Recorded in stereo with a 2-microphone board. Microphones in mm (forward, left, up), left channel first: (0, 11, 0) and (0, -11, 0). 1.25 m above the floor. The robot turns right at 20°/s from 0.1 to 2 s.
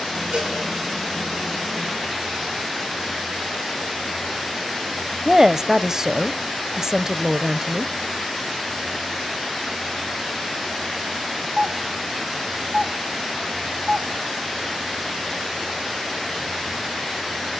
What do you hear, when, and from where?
0.3 s a cowbell: 70° right (ahead or behind), 8.5 m; by 0.6 s 65° right (ahead or behind), 8.5 m
5.2 s a woman speaking: 30° right (ahead or behind), 0.5 m
11.6 s a doorbell: 25° right (ahead or behind), 1.2 m